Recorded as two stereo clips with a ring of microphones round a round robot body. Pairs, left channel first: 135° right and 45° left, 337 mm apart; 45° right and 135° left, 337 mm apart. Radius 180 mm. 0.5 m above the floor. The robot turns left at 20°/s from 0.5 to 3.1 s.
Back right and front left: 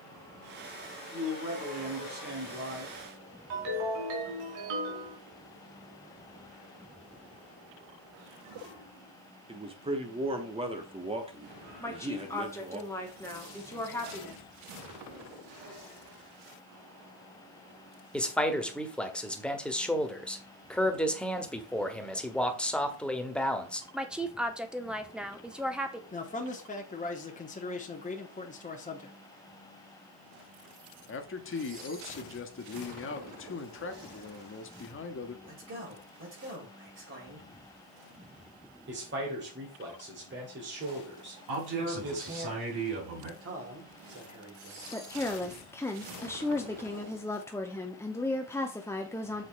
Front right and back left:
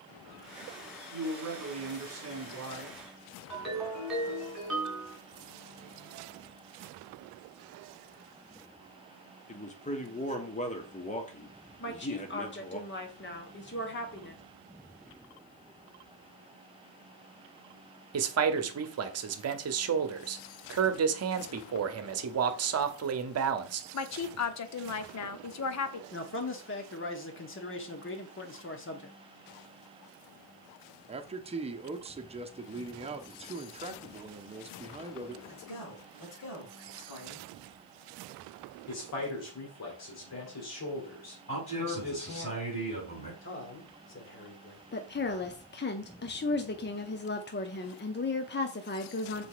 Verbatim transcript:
You will readily understand why. It was pretty warm weather for walking. My chief object in life now is your happiness. His fighter's reflexes bent his shoulders, curved his hands before him as he walked softly in balance. My chief object in life now is your happiness. Now from this fact arises a consideration of great importance to our subject. After tea, Oates suggested leading out the two intractable animals behind other... Let's go, let's go, I exclaimed. His fighter's reflexes bent his shoulders. Objects of the society of America. But Perillus, Kent, assures the king of his love toward him, and Lear, pacified, goes on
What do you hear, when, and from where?
1.1 s a man speaking: 120° left, 2 m; by 3.0 s 85° left, 2 m
3.5 s a ringtone: 45° left, 2.5 m
9.5 s a man speaking: 10° right, 1.1 m
11.8 s a woman speaking: 60° right, 1.4 m
18.1 s a man speaking: 140° left, 1.0 m
23.9 s a woman speaking: 40° right, 0.9 m
26.1 s a man speaking: 80° right, 1.1 m
31.1 s a man speaking: 160° right, 1.0 m
35.5 s a man speaking: 10° right, 3 m
38.9 s a man speaking: 10° right, 2.5 m
41.5 s a man speaking: 25° left, 5.5 m
43.4 s a man speaking: 5° left, 2 m
44.9 s a woman speaking: 60° right, 0.7 m